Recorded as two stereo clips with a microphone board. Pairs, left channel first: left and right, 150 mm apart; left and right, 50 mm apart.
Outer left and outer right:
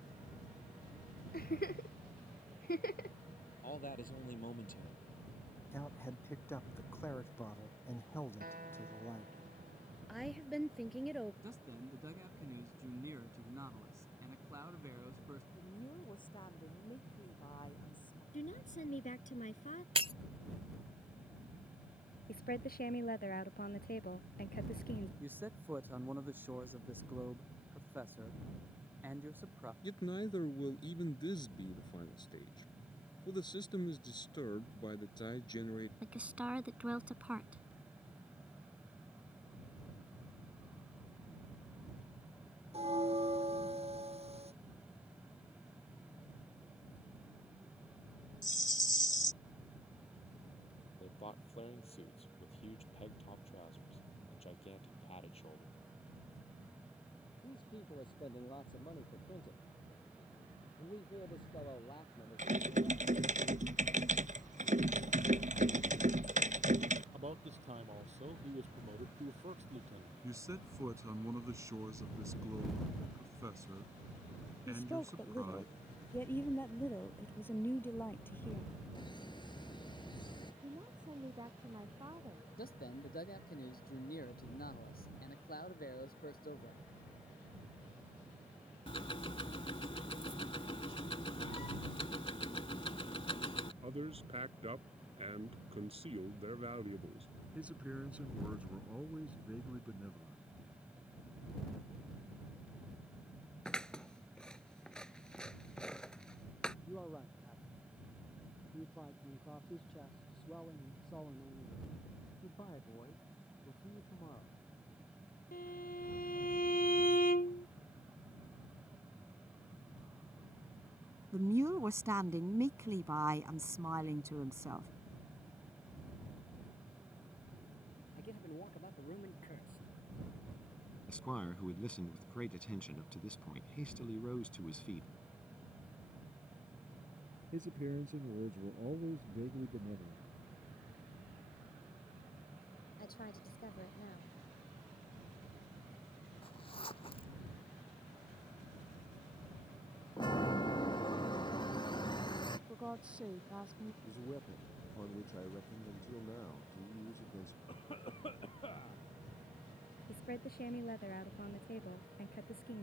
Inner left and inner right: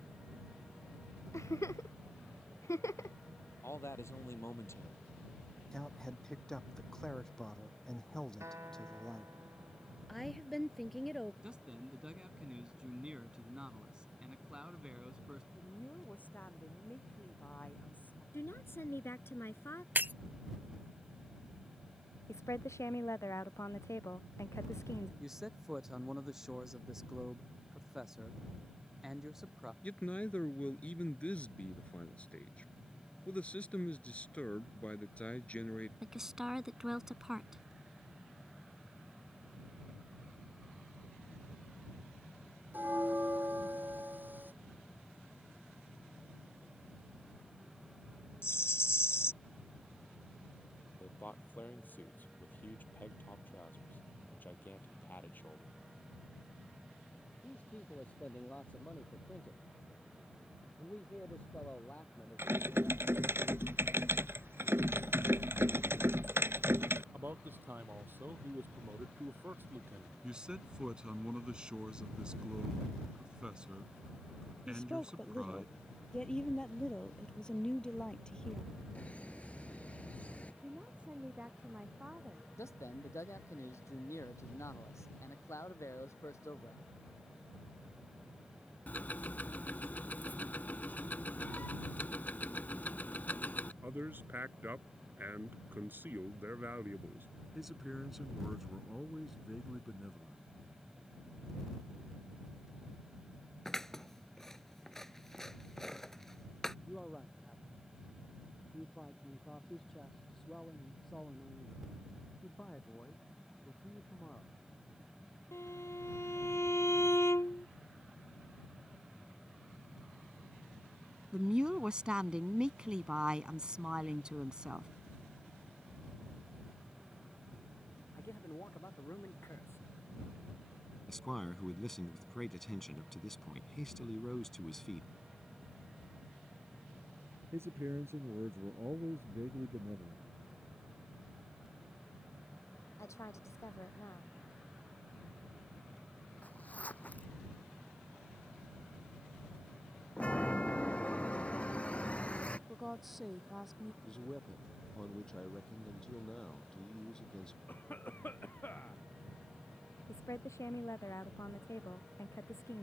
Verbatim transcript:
All that is only momentary. Scout had picked up the claret bottle and held it to the light. I have been thinking it over. Just then, the dugout canoes drew nearer to the Nautilus, and a cloud of arrows burst. The mule was standing meekly by and do not send me back to my father. He spread the chamois leather out upon the table and cut the skins. You set foot on one of the shores of this globe, Professor, and you're surprised. Yet neither will even this be the final stage. For the system is disturbed by the tide generated like a star that dwelt apart. They bought flaring suits with huge peg-top trousers and gigantic padded shoulders. These people are spending lots of money for thinking. When we hear this fellow Lackman is... About this time also, he was promoted to a first lieutenant. You set foot on one of the shores of this globe, Professor, he and you're surprised. But little, yet even that little, it was a new delight to hear. Do not send me back to my father. Just then, the dugout canoes drew nearer to the Nautilus, and a cloud of arrows burst over it. Others packed up and concealed their valuables. His appearance and words were always vaguely benevolent. You are right, Captain. He applied Pencroft's chest, swelling and sullen anger. Goodbye, boy. We'll see you tomorrow. The mule was standing meekly by and smiling to himself. I just been walking about the room and cursed. The squire, who had listened with great attention up to this point, hastily rose to his feet. His appearance and words were always vaguely benevolent. I try to discover it now. For God's sake, ask me. Is a weapon upon which I reckoned until now to use against. He spread the chamois leather out upon the table and cut the skin.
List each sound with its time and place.
1.3 s a giggle: 90° left
3.6 s a man speaking: 65° left (ahead or behind)
5.7 s a man speaking: 15° left (ahead or behind)
8.4 s a guitar: 70° right (ahead or behind)
10.1 s a woman speaking: centre (ahead or behind)
11.4 s a man speaking: 20° right (ahead or behind)
15.6 s a woman speaking: 30° left (ahead or behind)
18.3 s a woman speaking: 55° left (ahead or behind)
19.9 s breaking glass: 40° right (ahead or behind)
22.3 s a woman speaking: 75° left (ahead or behind)
25.2 s a man speaking: 10° right (ahead or behind)
29.8 s a man speaking: 30° left (ahead or behind)
36.0 s a woman speaking: 10° right (ahead or behind)
42.7 s a bell: 45° right (ahead or behind)
48.4 s a rattle: 60° left (ahead or behind)
51.0 s a man speaking: 40° left (ahead or behind)
57.4 s a man speaking: 30° left (ahead or behind)
62.4 s typing on a keyboard: 55° right (ahead or behind)
67.1 s a man speaking: 50° right (ahead or behind)
70.2 s a man speaking: 20° right (ahead or behind)
74.7 s a woman speaking: 15° left (ahead or behind)
79.0 s laughter: 30° left (ahead or behind)
80.6 s a woman speaking: 30° right (ahead or behind)
82.6 s a man speaking: 80° left
88.9 s ticking: 40° left (ahead or behind)
93.8 s a man speaking: 40° right (ahead or behind)
97.5 s a man speaking: 10° right (ahead or behind)
103.7 s scissors: 5° left (ahead or behind)
106.8 s a man speaking: 5° left (ahead or behind)
112.4 s a man speaking: 25° left (ahead or behind)
115.5 s a violin: 70° left (ahead or behind)
121.3 s a woman speaking: 20° right (ahead or behind)
128.2 s a man speaking: 60° left (ahead or behind)
131.1 s a man speaking: 10° left (ahead or behind)
137.5 s a man speaking: 60° right (ahead or behind)
143.0 s a woman speaking: 80° left
146.4 s a zipper: 35° left (ahead or behind)
150.2 s a chime: 30° left (ahead or behind)
152.7 s a woman speaking: 5° right (ahead or behind)
154.0 s a man speaking: 20° left (ahead or behind)
157.7 s a cough: 40° left (ahead or behind)
160.1 s a woman speaking: 80° left